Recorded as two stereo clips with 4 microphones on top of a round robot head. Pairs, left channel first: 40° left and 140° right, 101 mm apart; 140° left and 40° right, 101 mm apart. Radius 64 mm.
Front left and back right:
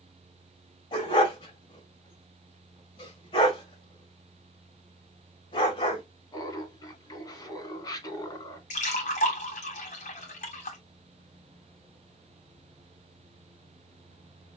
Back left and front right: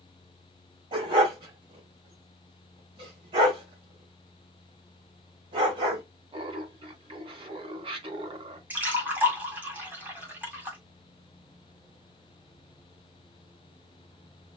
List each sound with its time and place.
0.9 s a dog barking: straight ahead, 2.5 m
6.3 s laughter: 5° right, 2 m
8.7 s a splash: 30° left, 1.7 m